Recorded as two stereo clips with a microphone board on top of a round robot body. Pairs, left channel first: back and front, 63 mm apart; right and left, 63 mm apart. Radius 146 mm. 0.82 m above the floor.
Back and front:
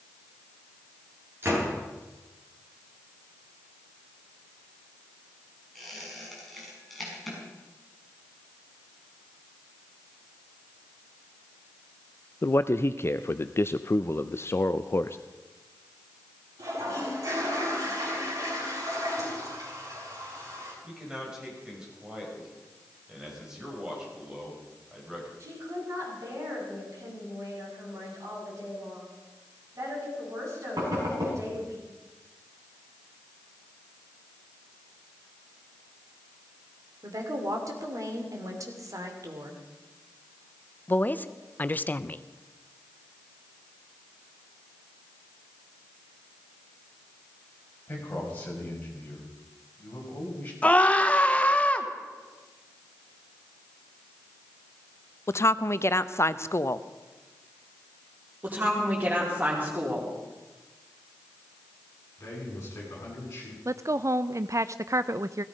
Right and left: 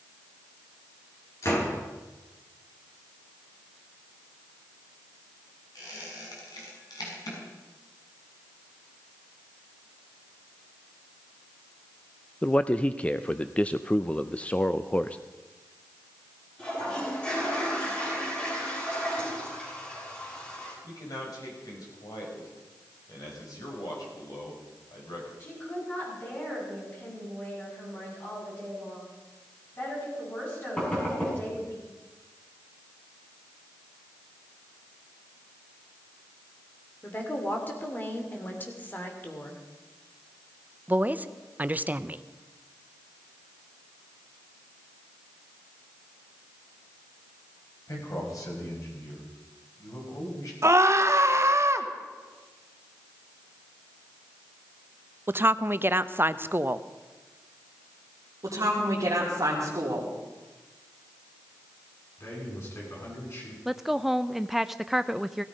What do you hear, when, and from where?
1.4 s a door slam: 50° right, 10 m
5.8 s a squeak: 90° right, 5.5 m
12.4 s a man speaking: 155° right, 0.6 m
16.6 s a toilet flushing: 20° right, 8.5 m
20.8 s a man speaking: 80° right, 5.5 m
25.4 s a woman speaking: 35° right, 9 m
30.8 s knocking: 20° right, 5.5 m
37.0 s a woman speaking: 30° right, 2.5 m
40.9 s a woman speaking: 135° left, 0.7 m
47.9 s a man speaking: 115° right, 5 m
50.6 s a scream: 115° left, 1.3 m
55.3 s a woman speaking: 140° left, 0.6 m
58.4 s a woman speaking: 65° left, 3 m
62.2 s a man speaking: 130° right, 7.5 m
63.6 s a woman speaking: 5° left, 0.6 m